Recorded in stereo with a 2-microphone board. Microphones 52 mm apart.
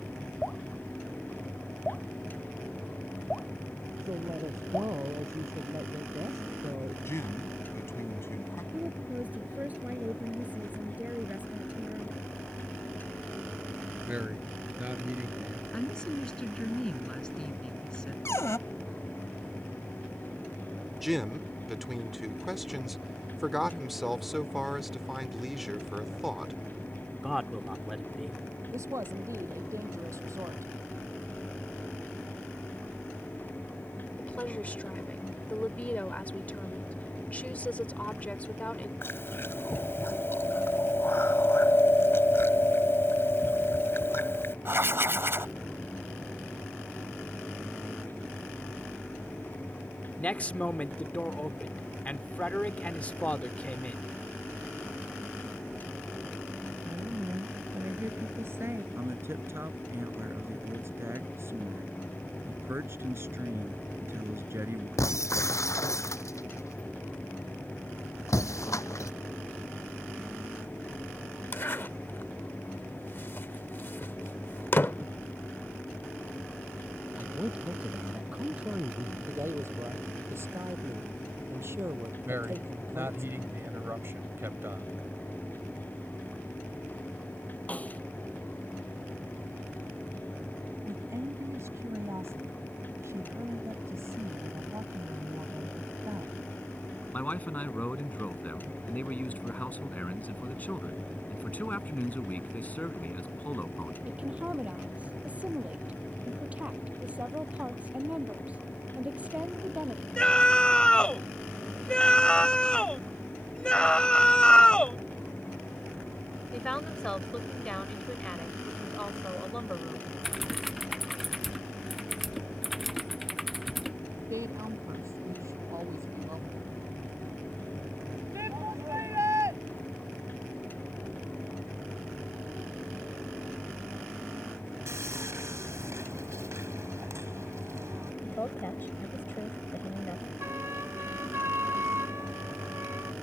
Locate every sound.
0.4 s dripping: 20° left (ahead or behind)
4.0 s a woman speaking: 80° right
7.0 s a man speaking: 55° left (ahead or behind)
8.7 s a woman speaking: 30° right (ahead or behind)
14.1 s a man speaking: 30° right (ahead or behind)
15.7 s a woman speaking: 15° left (ahead or behind)
18.2 s a cupboard door: 70° left (ahead or behind)
21.0 s a man speaking: 5° right (ahead or behind)
27.2 s a man speaking: centre (ahead or behind)
28.7 s a woman speaking: 70° right (ahead or behind)
34.2 s a woman speaking: 30° left (ahead or behind)
39.0 s chewing: 50° left (ahead or behind)
44.6 s writing: 55° right (ahead or behind)
50.2 s a man speaking: 30° left (ahead or behind)
56.9 s a woman speaking: 50° right (ahead or behind)
59.0 s a man speaking: 55° right (ahead or behind)
65.0 s breaking glass: 85° left
71.5 s a zipper: 45° left (ahead or behind)
77.2 s a man speaking: 25° right (ahead or behind)
79.3 s a man speaking: 55° right (ahead or behind)
82.2 s a man speaking: 55° right (ahead or behind)
87.7 s a snare drum: 30° left (ahead or behind)
90.9 s a woman speaking: 65° right (ahead or behind)
97.1 s a man speaking: 35° left (ahead or behind)
104.1 s a woman speaking: 25° right (ahead or behind)
110.2 s a scream: 20° left (ahead or behind)
116.5 s a woman speaking: 20° left (ahead or behind)
120.2 s typing on a keyboard: centre (ahead or behind)
124.3 s a woman speaking: 80° right
128.3 s a shout: 70° right (ahead or behind)
134.9 s sawing: 65° right (ahead or behind)
138.2 s a woman speaking: 45° left (ahead or behind)
140.4 s a flute: 60° right (ahead or behind)